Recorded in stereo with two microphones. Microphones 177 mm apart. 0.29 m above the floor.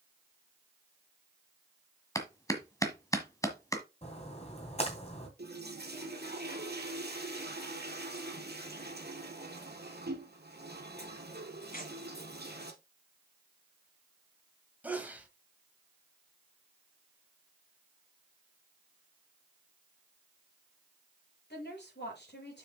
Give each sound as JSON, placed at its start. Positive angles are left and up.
{"t": 2.1, "sound": "a clap", "side_deg": 20, "distance_m": 1.5}
{"t": 4.0, "sound": "a splash", "side_deg": 35, "distance_m": 2.5}
{"t": 5.4, "sound": "a toilet flushing", "side_deg": -70, "distance_m": 2.0}
{"t": 11.7, "sound": "tearing paper", "side_deg": 55, "distance_m": 1.5}
{"t": 14.8, "sound": "a sneeze", "side_deg": -10, "distance_m": 1.5}
{"t": 21.5, "sound": "a woman speaking", "side_deg": 75, "distance_m": 5.0}